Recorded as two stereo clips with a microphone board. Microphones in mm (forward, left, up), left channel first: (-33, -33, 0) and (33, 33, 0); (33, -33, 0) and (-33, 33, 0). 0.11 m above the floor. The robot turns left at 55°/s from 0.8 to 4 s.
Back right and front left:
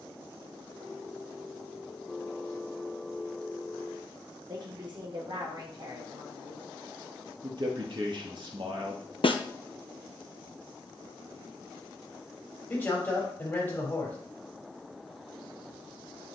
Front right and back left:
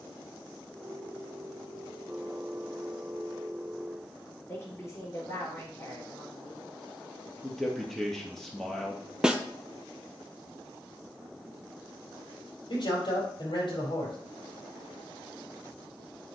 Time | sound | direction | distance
4.5 | a woman speaking | 15° left | 5 m
7.4 | a man speaking | 40° left | 2.5 m
9.2 | a snare drum | 145° right | 0.8 m
12.7 | a man speaking | 65° right | 4.5 m